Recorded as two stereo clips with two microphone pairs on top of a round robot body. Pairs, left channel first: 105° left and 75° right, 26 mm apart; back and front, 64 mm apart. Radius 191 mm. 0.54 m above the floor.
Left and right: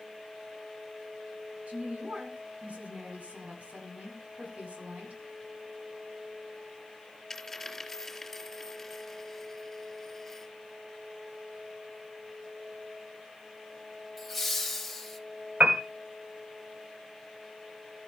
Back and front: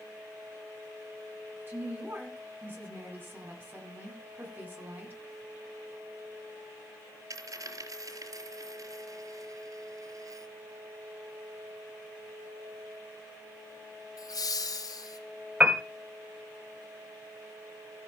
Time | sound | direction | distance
1.7 | a woman speaking | 60° right | 8 m
7.3 | a dropped coin | 30° left | 4 m
14.2 | laughter | 170° right | 3.5 m
15.6 | a piano | 75° right | 1.0 m